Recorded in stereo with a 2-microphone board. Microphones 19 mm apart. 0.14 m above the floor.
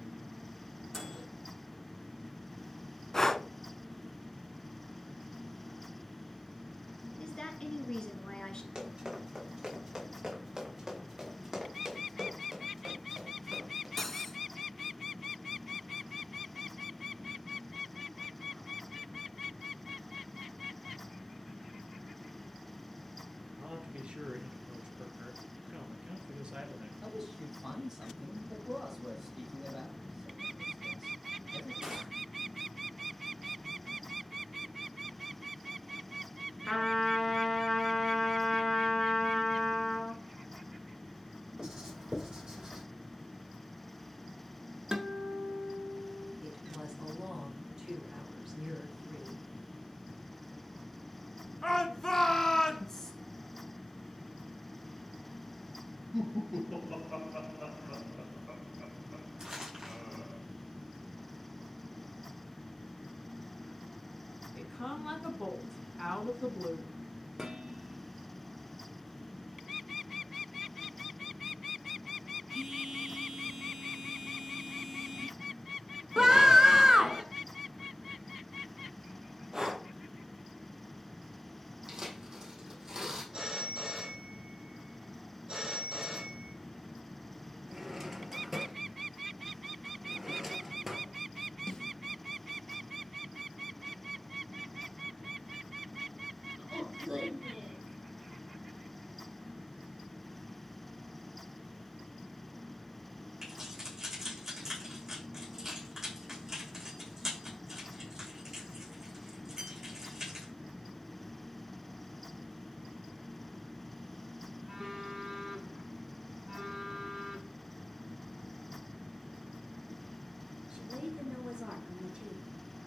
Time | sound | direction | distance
0.9 | a microwave | 5° left (ahead or behind) | 3.5 m
3.1 | breathing | 25° left (ahead or behind) | 0.6 m
7.2 | a woman speaking | 45° left (ahead or behind) | 1.7 m
8.8 | running footsteps | 45° right (ahead or behind) | 5.5 m
14.0 | cutlery clinking | 10° left (ahead or behind) | 0.9 m
23.6 | a man speaking | 50° right (ahead or behind) | 1.8 m
27.0 | a man speaking | 20° right (ahead or behind) | 6 m
31.8 | crushing | 45° right (ahead or behind) | 3 m
36.7 | a trumpet | centre (ahead or behind) | 2 m
41.6 | writing | 40° right (ahead or behind) | 7 m
44.9 | a guitar | 40° right (ahead or behind) | 1.1 m
46.4 | a woman speaking | 40° right (ahead or behind) | 3.5 m
51.6 | a shout | 20° left (ahead or behind) | 1.7 m
56.1 | laughter | 10° right (ahead or behind) | 2.5 m
59.4 | crumpling | 40° right (ahead or behind) | 6 m
64.5 | a woman speaking | 10° left (ahead or behind) | 1.1 m
67.4 | dishes clattering | 35° right (ahead or behind) | 2 m
72.5 | a phone buzzing | 15° right (ahead or behind) | 5 m
76.2 | a scream | 25° right (ahead or behind) | 1.4 m
79.5 | breathing | 30° right (ahead or behind) | 1.5 m
81.9 | tearing paper | 35° right (ahead or behind) | 4 m
83.3 | a phone ringing | 30° right (ahead or behind) | 3.5 m
87.7 | a drawer | 20° right (ahead or behind) | 1.7 m
91.7 | a snare drum | 45° left (ahead or behind) | 2.0 m
96.6 | a woman speaking | 40° right (ahead or behind) | 5.5 m
103.4 | keys jangling | 30° right (ahead or behind) | 6.5 m
109.6 | a bell | 40° right (ahead or behind) | 2.5 m
114.6 | a phone buzzing | 30° right (ahead or behind) | 6.5 m
120.7 | a woman speaking | 55° right (ahead or behind) | 2 m